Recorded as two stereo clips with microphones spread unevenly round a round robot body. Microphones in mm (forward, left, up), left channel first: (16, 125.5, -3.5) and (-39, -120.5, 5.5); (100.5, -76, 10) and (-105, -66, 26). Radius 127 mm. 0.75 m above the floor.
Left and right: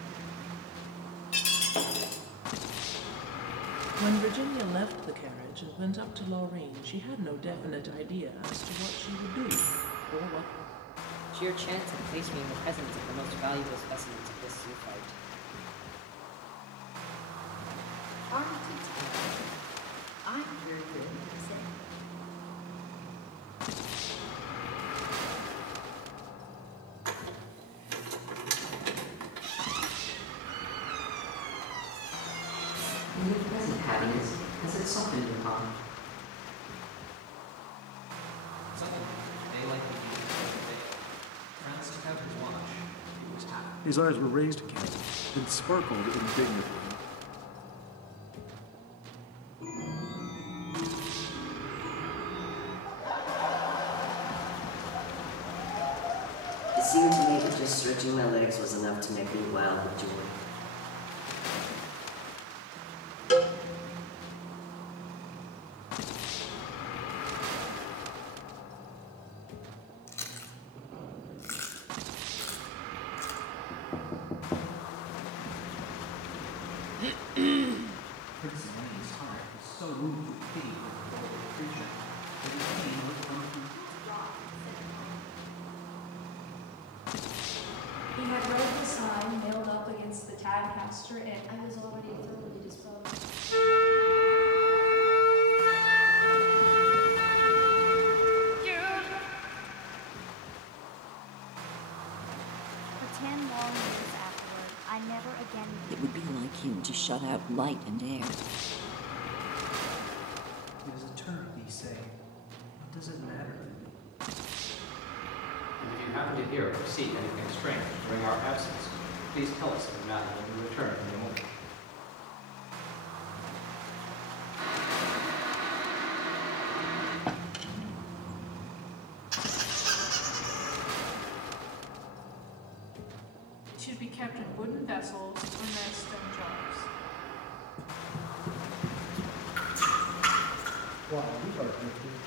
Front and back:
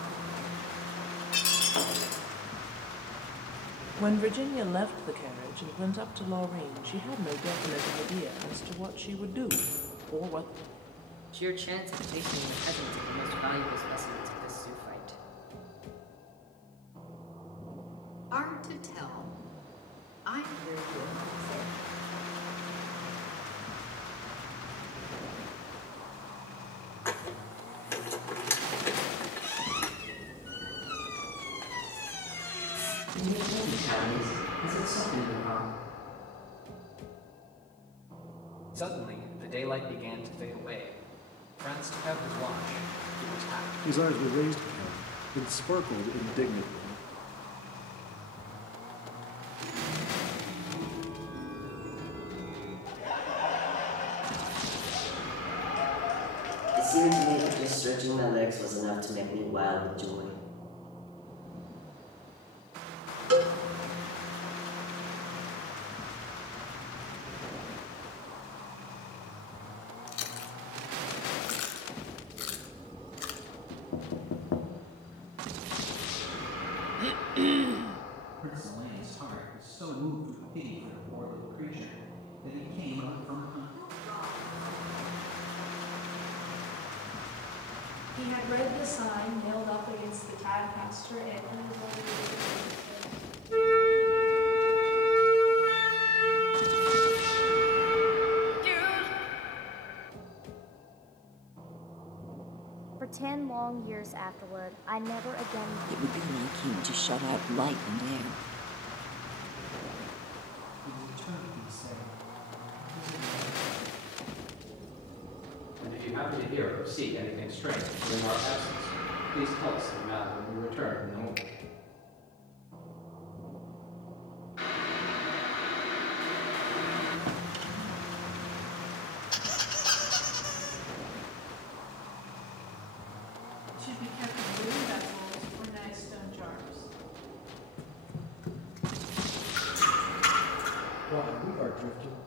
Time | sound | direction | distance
1.3 | breaking glass | 15° left | 2 m
4.0 | a woman speaking | 105° right | 1.3 m
9.5 | a dropped coin | 35° right | 4.5 m
11.3 | a man speaking | 170° right | 1.4 m
18.3 | a woman speaking | 5° left | 2.5 m
20.6 | a woman speaking | 110° left | 2.5 m
27.1 | a squeak | 80° right | 1.7 m
33.1 | a man speaking | 55° left | 7.5 m
38.7 | a man speaking | 85° right | 5.5 m
43.9 | a man speaking | 45° left | 0.9 m
49.6 | a chime | 120° left | 4 m
52.9 | laughter | 15° left | 1.2 m
56.8 | a man speaking | 115° left | 9 m
63.3 | a cowbell | 140° left | 2.5 m
70.1 | chewing | 5° right | 1.4 m
73.7 | knocking | 5° right | 1.6 m
77.0 | throat clearing | 145° right | 0.7 m
78.4 | a man speaking | 110° left | 6 m
83.7 | a woman speaking | 120° left | 8.5 m
88.2 | a woman speaking | 35° left | 5 m
91.5 | a woman speaking | 110° left | 4 m
93.5 | a flute | 65° left | 4.5 m
98.6 | singing | 20° right | 0.8 m
103.0 | a woman speaking | 105° right | 0.9 m
105.9 | a woman speaking | 145° right | 0.7 m
110.8 | a man speaking | 110° left | 6 m
115.8 | a man speaking | 70° left | 8.5 m
121.4 | a finger snap | 50° right | 1.8 m
124.6 | boiling | 25° right | 4.5 m
127.3 | a drawer | 170° left | 0.9 m
129.3 | a squeak | 70° right | 3.5 m
133.7 | a woman speaking | 95° left | 4.5 m
137.8 | running footsteps | 25° right | 2.5 m
139.6 | a running tap | 5° right | 8 m
141.1 | a man speaking | 20° right | 3 m